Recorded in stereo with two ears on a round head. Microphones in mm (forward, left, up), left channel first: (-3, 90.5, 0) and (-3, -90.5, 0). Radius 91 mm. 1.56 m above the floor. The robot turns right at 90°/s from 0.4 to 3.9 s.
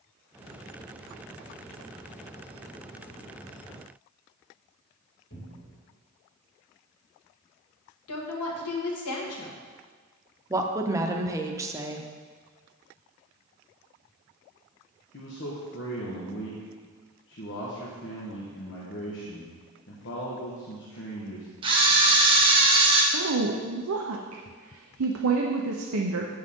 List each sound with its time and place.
5.3 s a cupboard door: 60° left (ahead or behind), 2 m
8.1 s a woman speaking: 80° left, 1.6 m
10.5 s a woman speaking: 15° right (ahead or behind), 0.7 m
15.1 s a man speaking: 60° left (ahead or behind), 1.2 m
21.6 s a camera shutter: 25° right (ahead or behind), 1.4 m
23.1 s a woman speaking: 75° right (ahead or behind), 0.7 m